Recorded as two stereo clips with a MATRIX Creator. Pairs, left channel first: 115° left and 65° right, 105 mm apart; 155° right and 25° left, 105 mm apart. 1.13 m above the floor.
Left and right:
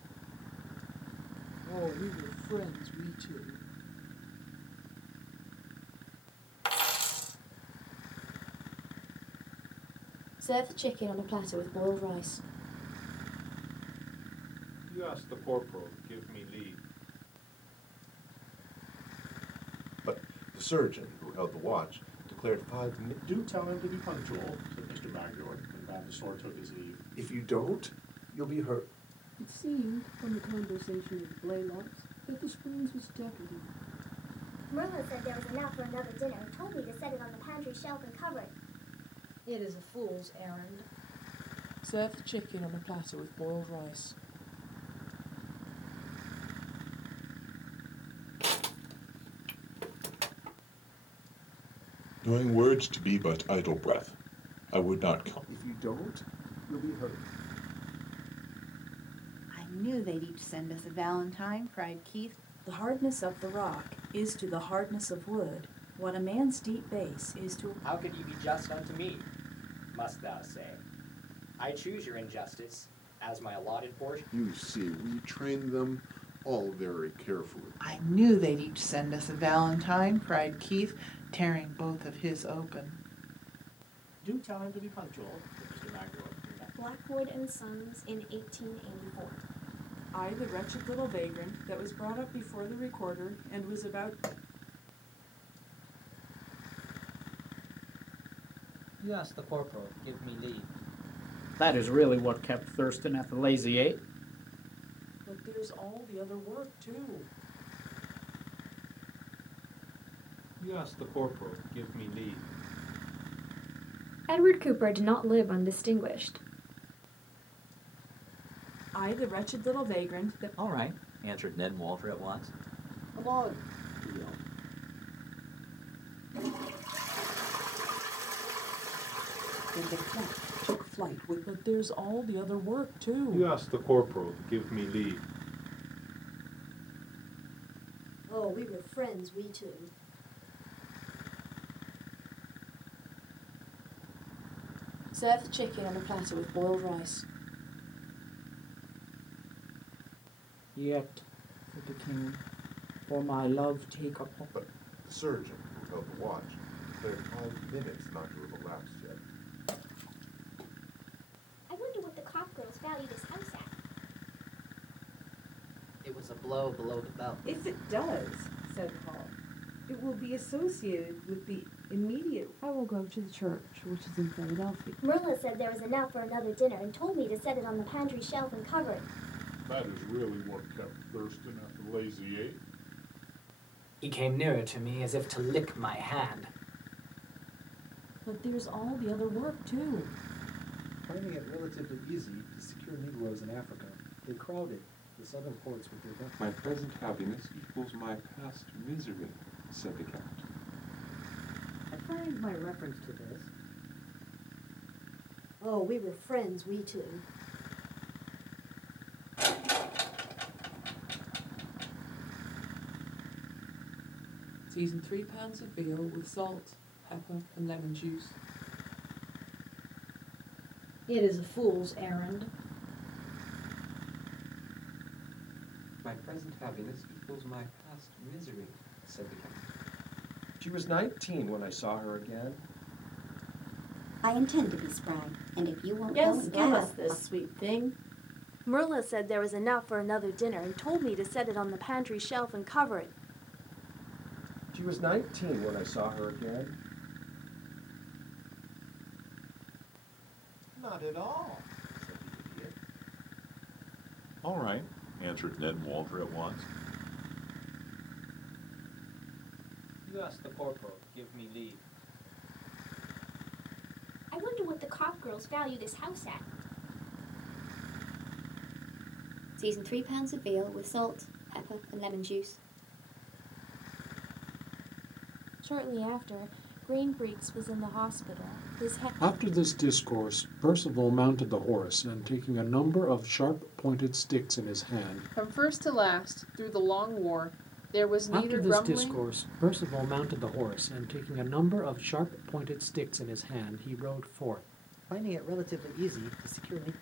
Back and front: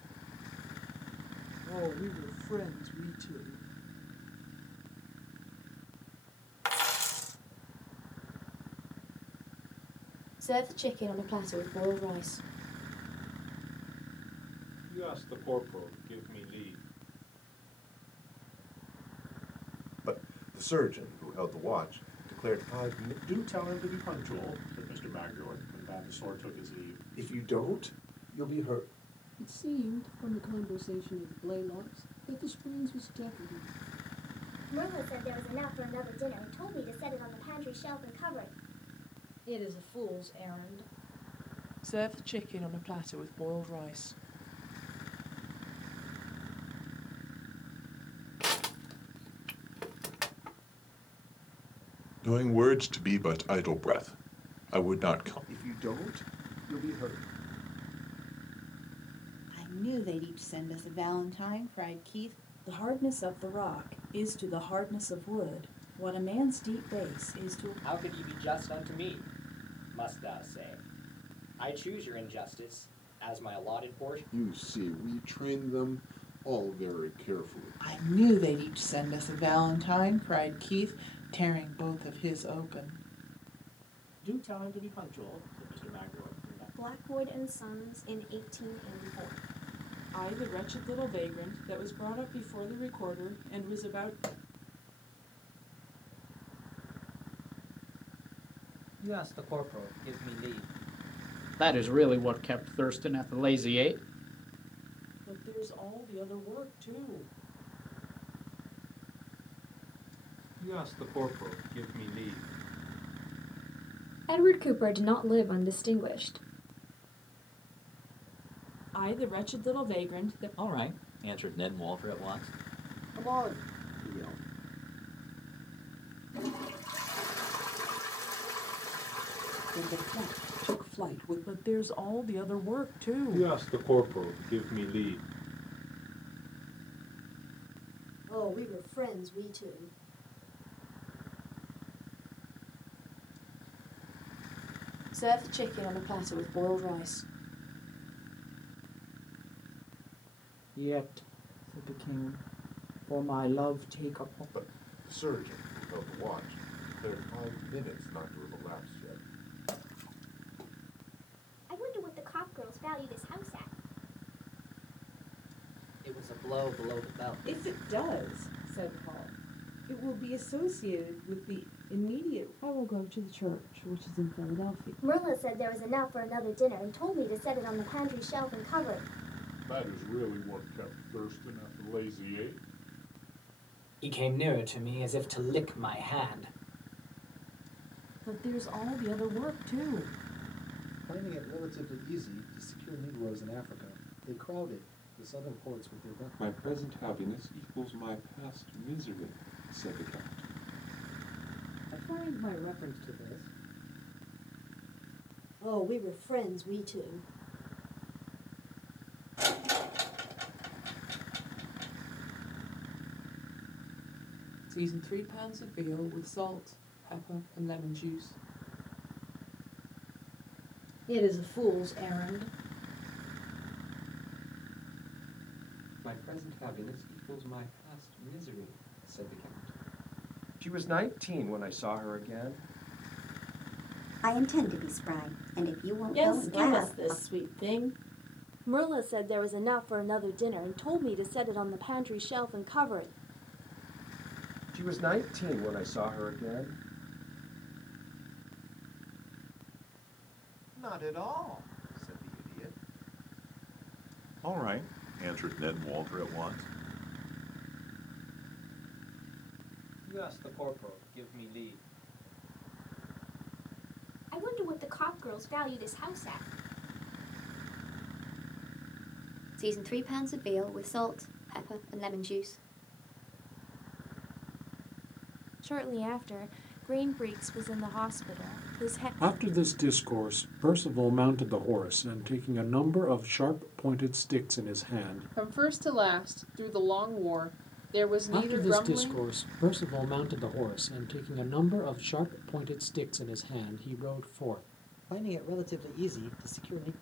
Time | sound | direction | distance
1.7 | a woman speaking | 145° left | 0.7 m
6.7 | a dropped coin | 140° left | 1.2 m
10.4 | a woman speaking | 150° left | 1.5 m
14.9 | a man speaking | 175° right | 1.6 m
20.1 | a man speaking | 140° left | 1.3 m
23.2 | a man speaking | 100° right | 1.4 m
27.2 | a man speaking | 160° right | 1.8 m
29.4 | a woman speaking | 175° right | 1.3 m
34.7 | a woman speaking | straight behind | 1.8 m
39.5 | a woman speaking | 120° right | 1.3 m
41.8 | a woman speaking | 120° left | 0.5 m
48.4 | crushing | 65° right | 0.9 m
52.2 | a man speaking | 115° left | 0.7 m
55.5 | a man speaking | 100° left | 0.7 m
59.5 | a woman speaking | 170° right | 0.9 m
62.7 | a woman speaking | 160° right | 1.5 m
67.8 | a man speaking | 170° left | 1.7 m
74.3 | a man speaking | 155° right | 1.1 m
77.8 | a woman speaking | 145° right | 1.1 m
84.2 | a man speaking | 165° right | 2.0 m
86.8 | a woman speaking | 145° left | 1.6 m
90.1 | a woman speaking | straight behind | 1.5 m
94.2 | a clap | 175° left | 1.2 m
99.0 | a man speaking | 35° right | 1.0 m
101.6 | a man speaking | 85° left | 0.7 m
105.3 | a woman speaking | 155° right | 1.9 m
110.6 | a man speaking | 125° left | 1.2 m
114.3 | a woman speaking | 140° right | 0.9 m
118.9 | a woman speaking | 175° left | 1.0 m
120.6 | a man speaking | 125° right | 0.7 m
123.2 | a man speaking | 85° right | 1.1 m
126.3 | a toilet flushing | 115° right | 1.1 m
129.8 | a woman speaking | 170° left | 1.5 m
131.5 | a woman speaking | 90° right | 0.5 m
133.3 | a man speaking | 155° right | 0.9 m
138.3 | a woman speaking | 150° left | 2.0 m
145.1 | a woman speaking | 105° right | 1.2 m
150.8 | a woman speaking | 150° left | 0.7 m
154.5 | a man speaking | 120° right | 1.2 m
159.7 | a splash | 145° left | 0.9 m
161.7 | a woman speaking | 100° left | 0.8 m
166.0 | a man speaking | 155° right | 1.9 m
167.4 | a woman speaking | 170° right | 1.8 m
172.6 | a woman speaking | 155° right | 0.5 m
175.0 | a woman speaking | 145° left | 1.4 m
179.7 | a man speaking | 115° right | 1.1 m
184.0 | a man speaking | 155° right | 1.8 m
188.3 | a woman speaking | 130° left | 1.3 m
191.1 | a man speaking | 175° left | 1.3 m
196.4 | a man speaking | 170° right | 2.0 m
201.9 | a man speaking | 165° right | 1.3 m
205.6 | a woman speaking | 140° right | 1.5 m
209.4 | a rattle | 60° left | 1.1 m
214.7 | a woman speaking | 150° left | 1.2 m
221.1 | a woman speaking | 140° left | 1.0 m
226.0 | a man speaking | 160° right | 1.9 m
230.6 | a man speaking | 100° left | 1.0 m
234.2 | a woman speaking | 95° right | 1.1 m
236.1 | a woman speaking | 170° right | 1.5 m
238.7 | a woman speaking | 25° left | 0.6 m
244.7 | a man speaking | 45° right | 0.9 m
250.8 | a man speaking | 65° right | 1.4 m
254.4 | a man speaking | 80° left | 0.6 m
260.1 | a man speaking | 150° left | 1.7 m
264.3 | a woman speaking | 145° left | 1.8 m
269.6 | a woman speaking | 75° right | 0.9 m
275.6 | a woman speaking | 70° right | 0.5 m
279.2 | a man speaking | 80° left | 0.7 m
285.4 | a woman speaking | 65° left | 0.7 m
288.3 | a man speaking | 140° right | 0.6 m
295.1 | a man speaking | 145° right | 0.7 m